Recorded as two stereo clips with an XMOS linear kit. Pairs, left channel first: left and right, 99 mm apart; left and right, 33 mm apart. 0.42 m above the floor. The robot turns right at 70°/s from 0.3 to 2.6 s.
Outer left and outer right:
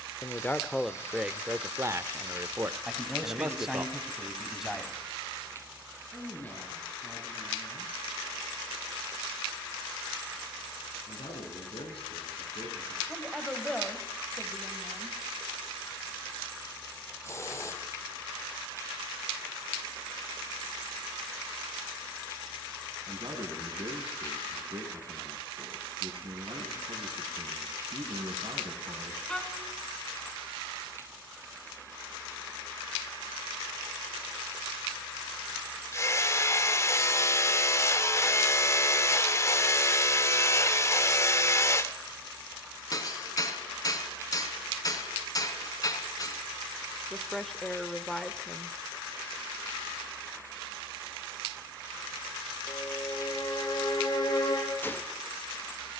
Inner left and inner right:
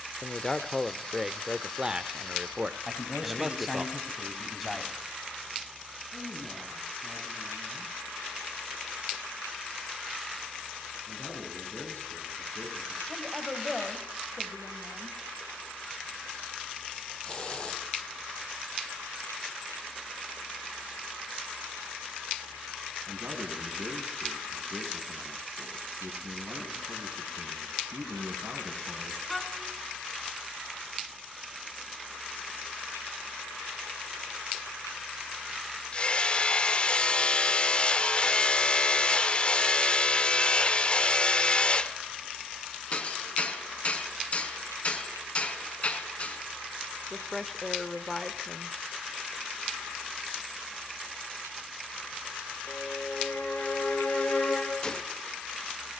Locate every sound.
0.2 s a man speaking: 135° left, 0.8 m; by 3.9 s 65° right, 0.8 m
2.9 s a man speaking: 5° right (ahead or behind), 3 m
6.1 s a man speaking: 15° left (ahead or behind), 6 m
11.1 s a man speaking: 65° left (ahead or behind), 5.5 m
13.1 s a woman speaking: centre (ahead or behind), 2.5 m
17.2 s a hiss: 30° left (ahead or behind), 4 m
23.1 s a man speaking: 60° right (ahead or behind), 4.5 m
29.3 s a violin: 10° left (ahead or behind), 3.5 m
35.9 s hammering: 30° left (ahead or behind), 1.0 m
42.9 s hammering: 35° left (ahead or behind), 3 m
47.1 s a woman speaking: 5° left (ahead or behind), 0.9 m
52.7 s a violin: 45° left (ahead or behind), 4 m
54.8 s a gunshot: 20° left (ahead or behind), 0.7 m